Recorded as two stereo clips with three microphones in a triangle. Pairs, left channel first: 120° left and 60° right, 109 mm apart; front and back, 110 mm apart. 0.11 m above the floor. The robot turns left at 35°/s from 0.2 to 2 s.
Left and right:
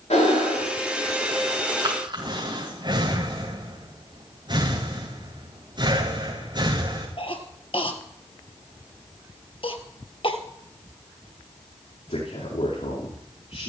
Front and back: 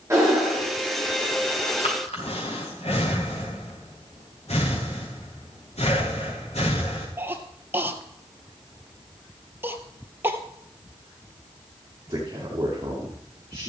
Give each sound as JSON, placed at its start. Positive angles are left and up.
{"t": 0.1, "sound": "breathing", "azimuth_deg": 115, "distance_m": 7.5}
{"t": 1.8, "sound": "breathing", "azimuth_deg": -5, "distance_m": 5.0}
{"t": 7.2, "sound": "a cough", "azimuth_deg": 115, "distance_m": 2.0}
{"t": 12.1, "sound": "a man speaking", "azimuth_deg": 120, "distance_m": 7.5}